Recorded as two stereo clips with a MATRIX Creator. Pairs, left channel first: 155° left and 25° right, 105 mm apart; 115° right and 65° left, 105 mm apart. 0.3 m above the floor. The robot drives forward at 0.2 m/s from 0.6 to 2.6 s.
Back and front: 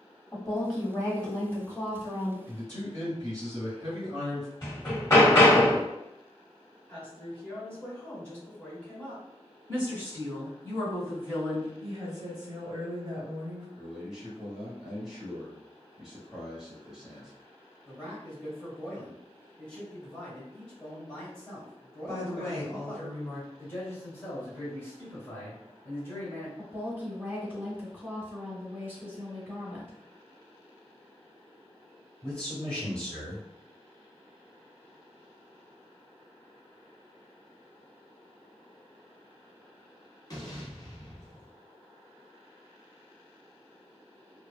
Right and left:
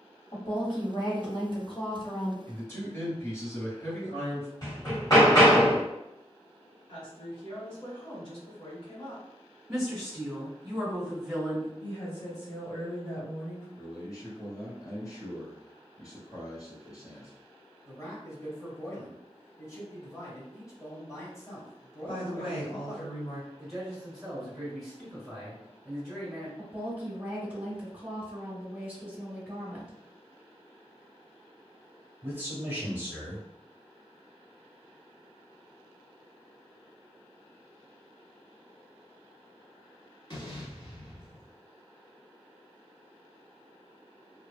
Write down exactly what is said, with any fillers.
a bulky, ragged length of cloth around and the two end pieces of a heavy iron. Passed through here on his way home just before you came up. Mister Steele, you are both a villain. You had set sail early that morning. Your ladyship will not, I'm sure, be surprised at this answer. The rack is good for boiling. It should be divided, each bone by itself. By the way, Oliver remarked, the judges themselves appeared to be stupefied, and the jury man. A bulky, ragged length of cloth around the waist was the only garment. With submission, sir.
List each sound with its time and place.
0.3 s a woman speaking: 120° right, 1.5 m; by 2.4 s 135° right, 1.7 m
2.5 s a man speaking: 65° right, 1.7 m
4.6 s hammering: 150° right, 1.7 m
6.9 s a woman speaking: 130° right, 1.8 m
9.7 s a woman speaking: 150° left, 1.5 m
11.8 s a woman speaking: 110° right, 1.9 m
13.8 s a man speaking: 110° right, 1.5 m
17.9 s a man speaking: 130° right, 1.3 m
22.1 s a woman speaking: 125° right, 2.0 m
23.6 s a man speaking: 155° left, 1.3 m
26.6 s a woman speaking: 15° left, 0.9 m
32.2 s a man speaking: 95° left, 1.1 m
40.3 s an explosion: 150° right, 1.1 m